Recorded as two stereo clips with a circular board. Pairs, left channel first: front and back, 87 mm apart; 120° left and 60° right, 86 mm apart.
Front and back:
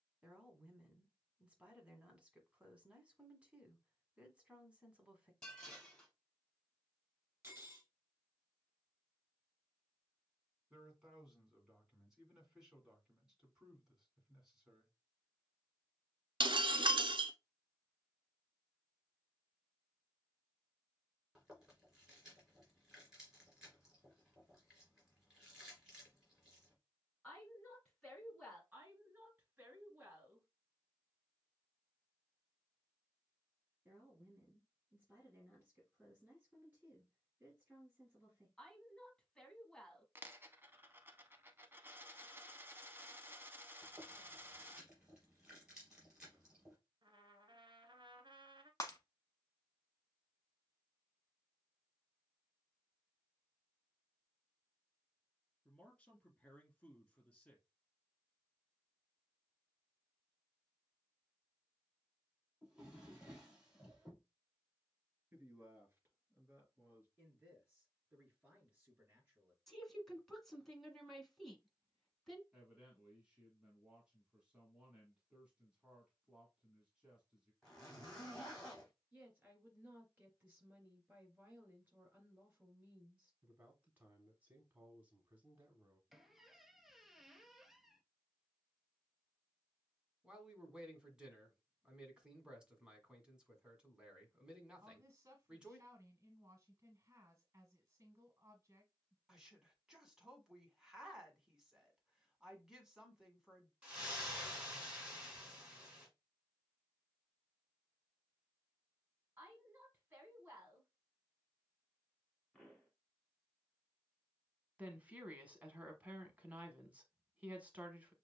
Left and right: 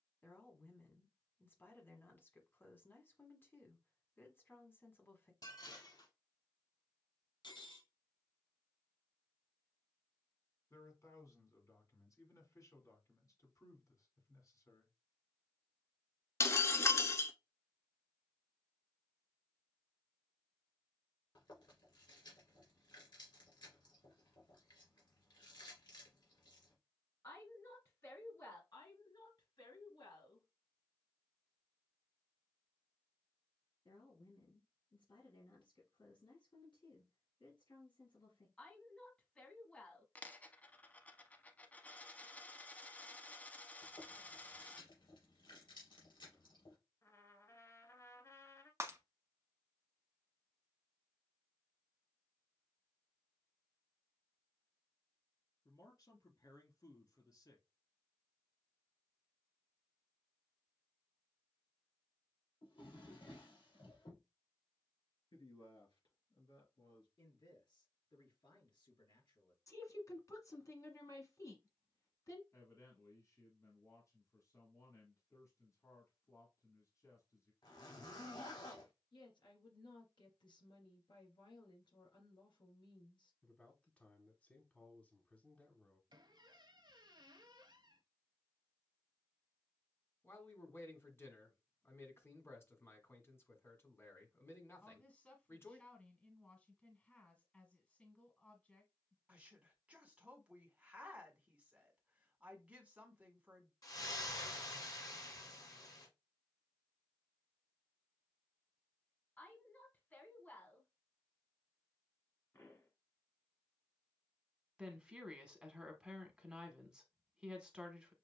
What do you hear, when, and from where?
0.2 s a woman speaking: 130° left, 1.4 m
5.4 s dishes clattering: 85° left, 3 m
7.4 s cutlery clinking: 120° left, 1.8 m
10.7 s a man speaking: 100° left, 2 m
16.4 s breaking glass: 170° left, 0.6 m
21.4 s chewing: 100° left, 3 m
27.2 s a woman speaking: 85° left, 2 m
28.7 s a woman speaking: 110° left, 2.5 m
33.9 s a woman speaking: 110° left, 3 m
38.6 s a woman speaking: 65° left, 1.3 m
40.1 s a dropped coin: 165° left, 0.7 m
43.8 s chewing: 100° left, 3.5 m
47.0 s a trumpet: 170° left, 0.9 m
48.8 s breaking glass: 25° right, 0.9 m
55.6 s a man speaking: 80° left, 3 m
62.6 s a drawer: 100° left, 2.5 m
65.3 s a man speaking: 115° left, 3 m
67.2 s a man speaking: 105° left, 3.5 m
69.7 s a woman speaking: 85° left, 1.6 m
72.5 s a man speaking: 110° left, 1.4 m
77.6 s a zipper: 90° left, 3.5 m
79.1 s a woman speaking: 110° left, 2.5 m
83.4 s a man speaking: 170° left, 1.0 m
86.1 s a squeak: 90° right, 0.6 m
90.2 s a man speaking: 115° left, 1.6 m
94.8 s a woman speaking: 175° right, 1.4 m
99.3 s a woman speaking: 110° right, 1.5 m
103.8 s a splash: 110° left, 2 m
109.4 s a woman speaking: 160° left, 1.1 m
112.5 s a pop: 85° left, 1.8 m
114.8 s a woman speaking: 130° right, 1.1 m